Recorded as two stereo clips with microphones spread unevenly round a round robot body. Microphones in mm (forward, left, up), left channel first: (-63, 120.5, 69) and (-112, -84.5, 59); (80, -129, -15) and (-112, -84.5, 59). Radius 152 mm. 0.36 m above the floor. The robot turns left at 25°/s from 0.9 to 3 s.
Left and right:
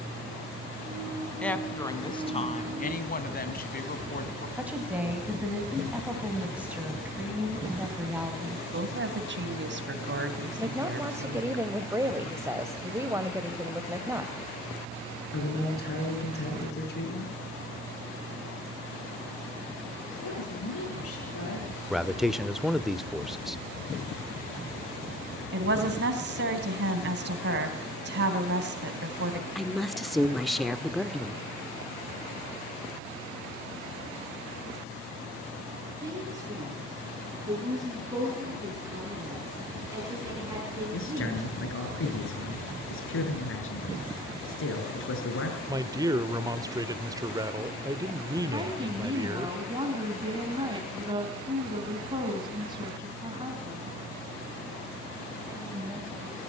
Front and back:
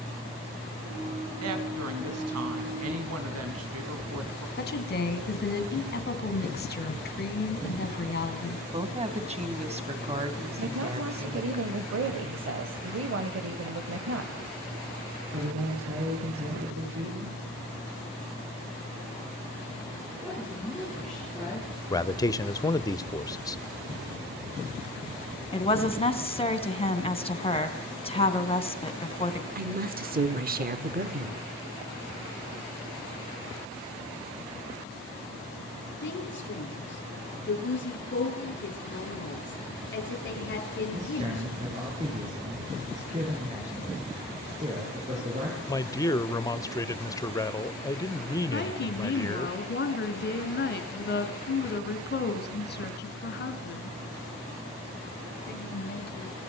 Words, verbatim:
If during this time any one of them should be reported. Such a day is an ineffable mixture of dream and of reality. Both have its uses for gardens and McNutt wants to get even with Braley, he says, and we want to get even with McNutt. Are the more tired things I don't get to do? Gravitation is one of these forces. It was as necessary to him as to her to have a respite before the... I must assume my share of the burden. This journey, like all previous ones, is purely imaginary. Still, it was the work. My dear, remonstrated Mister Rattle, I didn't mean anything, my dear. Wandered day and night without food or repose in search of her husband. Then you meant me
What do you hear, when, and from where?
1.4 s a woman speaking: 160° left, 3 m; by 4.5 s 120° left, 3 m
4.6 s a woman speaking: 20° right, 3.5 m
8.7 s a woman speaking: 130° right, 3.5 m
10.6 s a woman speaking: straight behind, 2.0 m
15.3 s a man speaking: 115° left, 5.5 m
20.2 s a woman speaking: 75° left, 9.5 m
21.9 s a man speaking: 20° right, 1.0 m
25.5 s a woman speaking: 65° right, 3.5 m
29.6 s a woman speaking: 170° left, 1.3 m
36.0 s a woman speaking: 25° right, 8.5 m
40.9 s a man speaking: 95° left, 7 m
45.7 s a man speaking: 40° right, 1.0 m
48.5 s a woman speaking: 30° right, 4 m
55.5 s a woman speaking: 25° right, 3.5 m